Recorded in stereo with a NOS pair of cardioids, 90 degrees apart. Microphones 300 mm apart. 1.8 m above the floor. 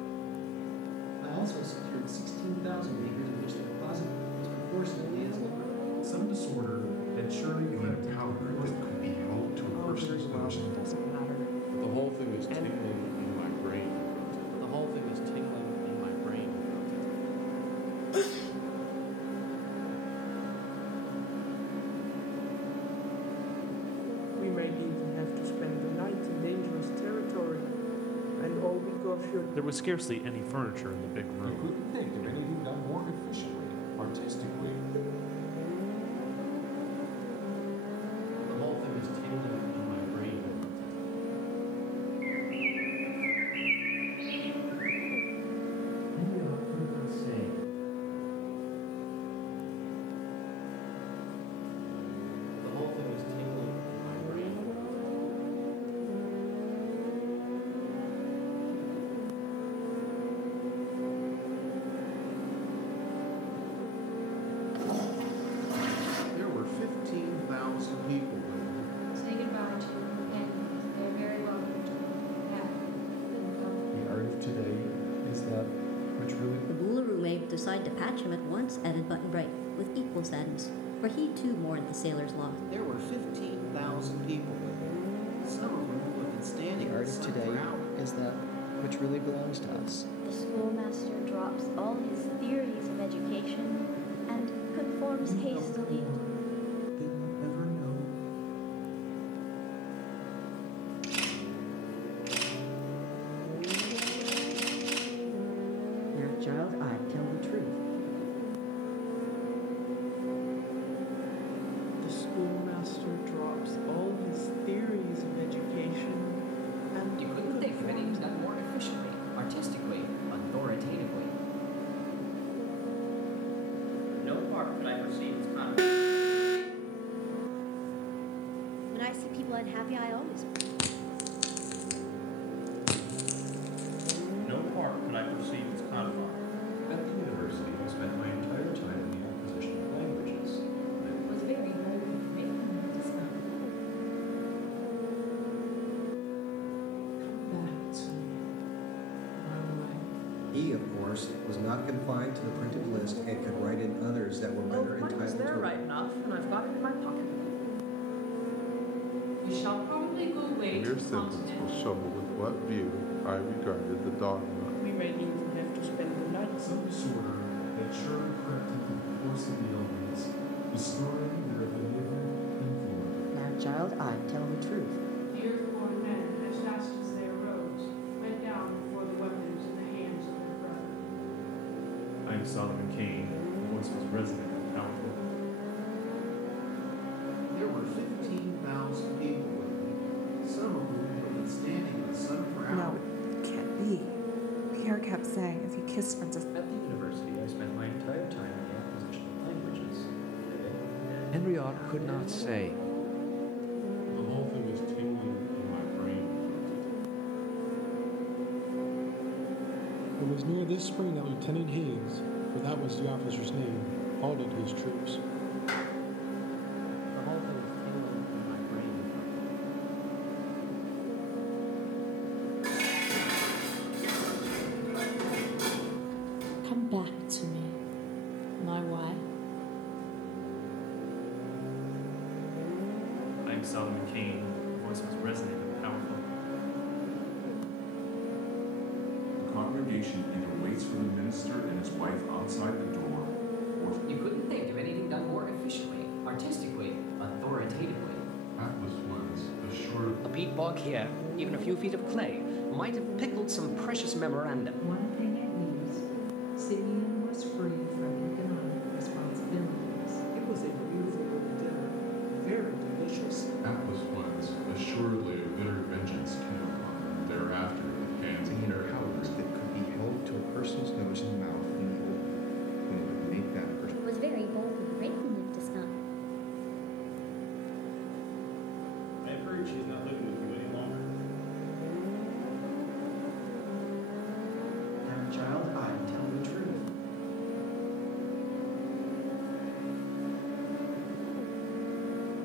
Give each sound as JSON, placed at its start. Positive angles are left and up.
{"t": 1.2, "sound": "a man speaking", "azimuth_deg": -60, "distance_m": 3.0}
{"t": 6.0, "sound": "a man speaking", "azimuth_deg": -65, "distance_m": 3.5}
{"t": 7.7, "sound": "a man speaking", "azimuth_deg": 70, "distance_m": 2.0}
{"t": 9.7, "sound": "a woman speaking", "azimuth_deg": 65, "distance_m": 0.6}
{"t": 11.7, "sound": "a man speaking", "azimuth_deg": 35, "distance_m": 1.2}
{"t": 14.5, "sound": "a man speaking", "azimuth_deg": -60, "distance_m": 0.9}
{"t": 18.1, "sound": "a sneeze", "azimuth_deg": 45, "distance_m": 1.0}
{"t": 24.4, "sound": "a woman speaking", "azimuth_deg": 10, "distance_m": 1.3}
{"t": 29.6, "sound": "a man speaking", "azimuth_deg": 0, "distance_m": 0.6}
{"t": 31.4, "sound": "a man speaking", "azimuth_deg": -15, "distance_m": 1.6}
{"t": 34.9, "sound": "dishes clattering", "azimuth_deg": -60, "distance_m": 3.5}
{"t": 38.4, "sound": "a man speaking", "azimuth_deg": -70, "distance_m": 3.5}
{"t": 42.2, "sound": "a bird", "azimuth_deg": -30, "distance_m": 1.4}
{"t": 46.2, "sound": "a man speaking", "azimuth_deg": 50, "distance_m": 2.0}
{"t": 52.6, "sound": "a man speaking", "azimuth_deg": -70, "distance_m": 2.0}
{"t": 64.8, "sound": "a toilet flushing", "azimuth_deg": -50, "distance_m": 1.4}
{"t": 66.3, "sound": "a man speaking", "azimuth_deg": -50, "distance_m": 0.8}
{"t": 69.2, "sound": "a woman speaking", "azimuth_deg": -65, "distance_m": 3.5}
{"t": 73.9, "sound": "a man speaking", "azimuth_deg": 10, "distance_m": 1.5}
{"t": 76.7, "sound": "a woman speaking", "azimuth_deg": 45, "distance_m": 0.5}
{"t": 82.7, "sound": "a man speaking", "azimuth_deg": -20, "distance_m": 1.2}
{"t": 86.8, "sound": "a man speaking", "azimuth_deg": 35, "distance_m": 0.6}
{"t": 90.2, "sound": "a woman speaking", "azimuth_deg": 5, "distance_m": 1.1}
{"t": 95.2, "sound": "a woman speaking", "azimuth_deg": -50, "distance_m": 1.7}
{"t": 101.0, "sound": "a camera shutter", "azimuth_deg": -65, "distance_m": 3.5}
{"t": 106.1, "sound": "a woman speaking", "azimuth_deg": -40, "distance_m": 0.5}
{"t": 112.0, "sound": "a woman speaking", "azimuth_deg": 40, "distance_m": 1.0}
{"t": 117.2, "sound": "a man speaking", "azimuth_deg": -55, "distance_m": 1.6}
{"t": 124.1, "sound": "a man speaking", "azimuth_deg": -60, "distance_m": 2.5}
{"t": 125.8, "sound": "an alarm", "azimuth_deg": -40, "distance_m": 1.2}
{"t": 128.9, "sound": "a woman speaking", "azimuth_deg": -30, "distance_m": 0.6}
{"t": 130.6, "sound": "chewing", "azimuth_deg": 60, "distance_m": 0.7}
{"t": 134.3, "sound": "a man speaking", "azimuth_deg": -35, "distance_m": 1.9}
{"t": 136.9, "sound": "a man speaking", "azimuth_deg": 70, "distance_m": 3.0}
{"t": 141.2, "sound": "a woman speaking", "azimuth_deg": 65, "distance_m": 3.0}
{"t": 147.2, "sound": "a woman speaking", "azimuth_deg": 55, "distance_m": 2.0}
{"t": 150.5, "sound": "a man speaking", "azimuth_deg": -40, "distance_m": 1.2}
{"t": 154.7, "sound": "a woman speaking", "azimuth_deg": -45, "distance_m": 1.1}
{"t": 159.4, "sound": "a woman speaking", "azimuth_deg": -65, "distance_m": 3.0}
{"t": 160.7, "sound": "a man speaking", "azimuth_deg": 5, "distance_m": 0.8}
{"t": 164.8, "sound": "a woman speaking", "azimuth_deg": 25, "distance_m": 1.2}
{"t": 166.6, "sound": "a man speaking", "azimuth_deg": 70, "distance_m": 3.5}
{"t": 173.3, "sound": "a woman speaking", "azimuth_deg": -15, "distance_m": 0.8}
{"t": 175.3, "sound": "a woman speaking", "azimuth_deg": 65, "distance_m": 1.8}
{"t": 182.3, "sound": "a man speaking", "azimuth_deg": 35, "distance_m": 1.2}
{"t": 187.5, "sound": "a man speaking", "azimuth_deg": -70, "distance_m": 1.8}
{"t": 192.7, "sound": "a woman speaking", "azimuth_deg": -10, "distance_m": 0.8}
{"t": 196.5, "sound": "a man speaking", "azimuth_deg": 50, "distance_m": 1.5}
{"t": 201.3, "sound": "a man speaking", "azimuth_deg": 0, "distance_m": 0.7}
{"t": 204.1, "sound": "a man speaking", "azimuth_deg": 50, "distance_m": 2.0}
{"t": 210.2, "sound": "a man speaking", "azimuth_deg": -20, "distance_m": 0.7}
{"t": 215.7, "sound": "a clap", "azimuth_deg": 65, "distance_m": 2.5}
{"t": 217.1, "sound": "a man speaking", "azimuth_deg": -55, "distance_m": 0.6}
{"t": 222.6, "sound": "dishes clattering", "azimuth_deg": -65, "distance_m": 3.0}
{"t": 226.6, "sound": "a woman speaking", "azimuth_deg": -20, "distance_m": 0.8}
{"t": 233.5, "sound": "a man speaking", "azimuth_deg": 65, "distance_m": 1.8}
{"t": 239.4, "sound": "a man speaking", "azimuth_deg": -60, "distance_m": 3.0}
{"t": 244.1, "sound": "a man speaking", "azimuth_deg": -65, "distance_m": 3.5}
{"t": 248.6, "sound": "a man speaking", "azimuth_deg": -65, "distance_m": 3.5}
{"t": 250.2, "sound": "a man speaking", "azimuth_deg": -5, "distance_m": 0.8}
{"t": 254.8, "sound": "a woman speaking", "azimuth_deg": 55, "distance_m": 1.1}
{"t": 260.4, "sound": "a woman speaking", "azimuth_deg": -65, "distance_m": 1.9}
{"t": 263.6, "sound": "a man speaking", "azimuth_deg": -70, "distance_m": 3.0}
{"t": 268.5, "sound": "a man speaking", "azimuth_deg": 35, "distance_m": 1.5}
{"t": 274.0, "sound": "a woman speaking", "azimuth_deg": -35, "distance_m": 0.9}
{"t": 279.2, "sound": "a man speaking", "azimuth_deg": 65, "distance_m": 2.5}
{"t": 285.0, "sound": "a woman speaking", "azimuth_deg": -65, "distance_m": 2.5}